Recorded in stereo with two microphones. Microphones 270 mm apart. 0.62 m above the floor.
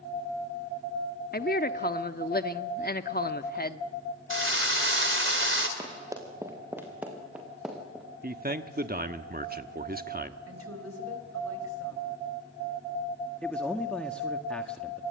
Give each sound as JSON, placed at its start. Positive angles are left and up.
{"t": 1.3, "sound": "a woman speaking", "side_deg": 35, "distance_m": 1.0}
{"t": 4.3, "sound": "a drill", "side_deg": -50, "distance_m": 2.5}
{"t": 5.8, "sound": "running footsteps", "side_deg": -15, "distance_m": 4.5}
{"t": 8.2, "sound": "a man speaking", "side_deg": -35, "distance_m": 1.1}
{"t": 10.5, "sound": "a woman speaking", "side_deg": -65, "distance_m": 4.0}
{"t": 13.4, "sound": "a man speaking", "side_deg": 5, "distance_m": 1.3}